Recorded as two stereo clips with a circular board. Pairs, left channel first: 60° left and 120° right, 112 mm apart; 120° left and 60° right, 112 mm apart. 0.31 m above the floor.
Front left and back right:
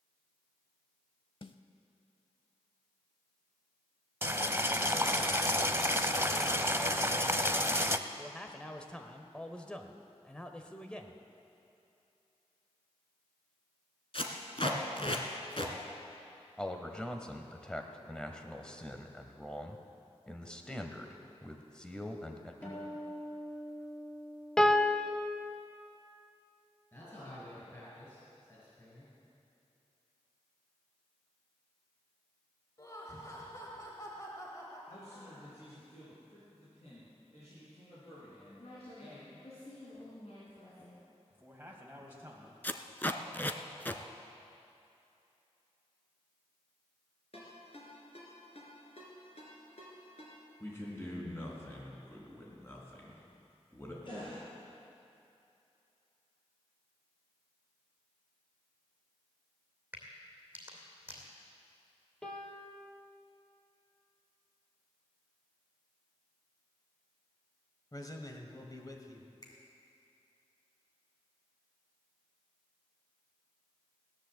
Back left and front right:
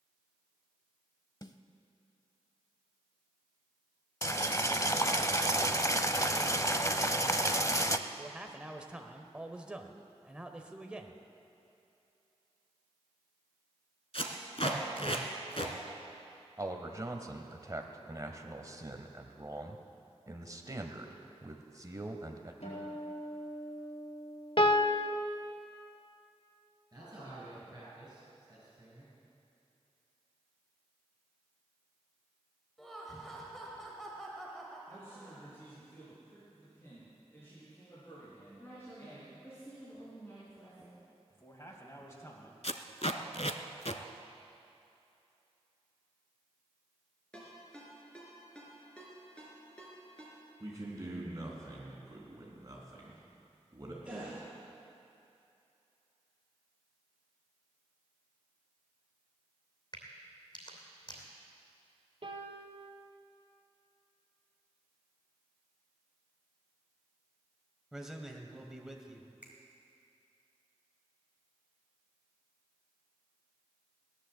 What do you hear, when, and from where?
1.4 s a snare drum: 75° left, 0.6 m
4.2 s boiling: 175° left, 0.6 m
8.1 s a man speaking: straight ahead, 0.9 m
14.1 s tape being pulled: 90° left, 1.5 m
16.6 s a man speaking: 20° right, 1.2 m
22.6 s a guitar: 135° left, 4 m
24.6 s a piano: 145° left, 0.5 m
26.9 s a man speaking: 5° right, 5.5 m
32.8 s laughter: 35° left, 1.2 m
34.9 s a man speaking: 50° left, 7 m
38.6 s a woman speaking: 50° left, 3.5 m
41.3 s a man speaking: 170° left, 2.5 m
42.6 s tape being pulled: 135° left, 0.7 m
47.3 s a ringtone: 40° left, 3.5 m
50.6 s a man speaking: 5° right, 3.5 m
54.0 s a gasp: 20° left, 5 m
59.9 s a crack: 165° left, 2.5 m
62.2 s a piano: 25° right, 1.8 m
67.9 s a man speaking: 25° left, 1.4 m
69.4 s a finger snap: 15° left, 2.5 m